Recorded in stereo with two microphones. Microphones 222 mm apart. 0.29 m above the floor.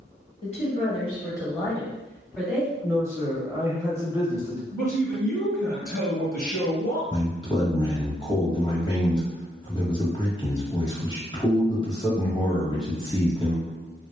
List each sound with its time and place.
0.4 s a woman speaking: 35° left (ahead or behind), 1.4 m; by 2.7 s 10° right (ahead or behind), 1.6 m
2.8 s a man speaking: 15° right (ahead or behind), 0.9 m
4.7 s a man speaking: 15° left (ahead or behind), 1.2 m
7.1 s a man speaking: 20° left (ahead or behind), 1.4 m